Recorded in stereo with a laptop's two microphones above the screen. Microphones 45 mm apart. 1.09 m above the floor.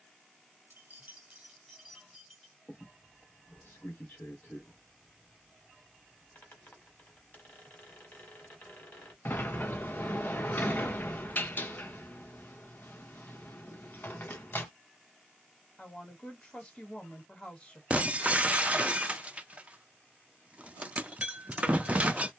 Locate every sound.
0.7 s keys jangling: 50° right (ahead or behind), 0.7 m; by 2.5 s 5° left (ahead or behind), 1.4 m
2.7 s a squeak: 45° left (ahead or behind), 1.3 m
9.2 s a sliding door: 50° left (ahead or behind), 0.8 m
15.8 s a woman speaking: 20° left (ahead or behind), 1.3 m
17.9 s breaking glass: 30° right (ahead or behind), 0.5 m